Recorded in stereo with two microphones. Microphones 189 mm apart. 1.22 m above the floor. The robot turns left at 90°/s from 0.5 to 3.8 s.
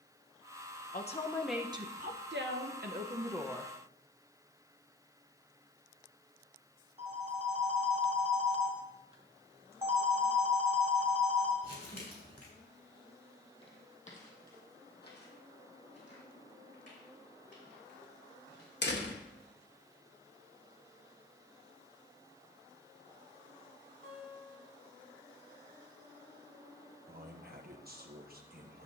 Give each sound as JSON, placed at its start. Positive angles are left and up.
{"t": 0.9, "sound": "a woman speaking", "azimuth_deg": 50, "distance_m": 0.9}
{"t": 7.0, "sound": "a phone ringing", "side_deg": -30, "distance_m": 1.5}
{"t": 11.6, "sound": "crumpling", "side_deg": 70, "distance_m": 3.5}
{"t": 13.6, "sound": "footsteps", "side_deg": 30, "distance_m": 2.5}
{"t": 18.8, "sound": "a door slam", "side_deg": 70, "distance_m": 1.3}
{"t": 24.0, "sound": "a guitar", "side_deg": 45, "distance_m": 3.5}
{"t": 27.1, "sound": "a man speaking", "side_deg": -55, "distance_m": 1.1}